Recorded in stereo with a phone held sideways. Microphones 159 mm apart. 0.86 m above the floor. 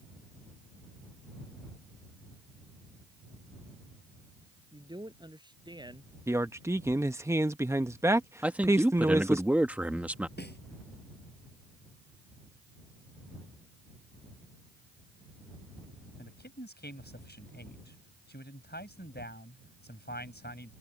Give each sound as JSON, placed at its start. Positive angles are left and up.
{"t": 4.7, "sound": "a man speaking", "side_deg": -25}
{"t": 6.3, "sound": "a man speaking", "side_deg": -15}
{"t": 8.4, "sound": "a man speaking", "side_deg": -10}
{"t": 10.4, "sound": "a snare drum", "side_deg": 80}
{"t": 16.2, "sound": "a man speaking", "side_deg": 80}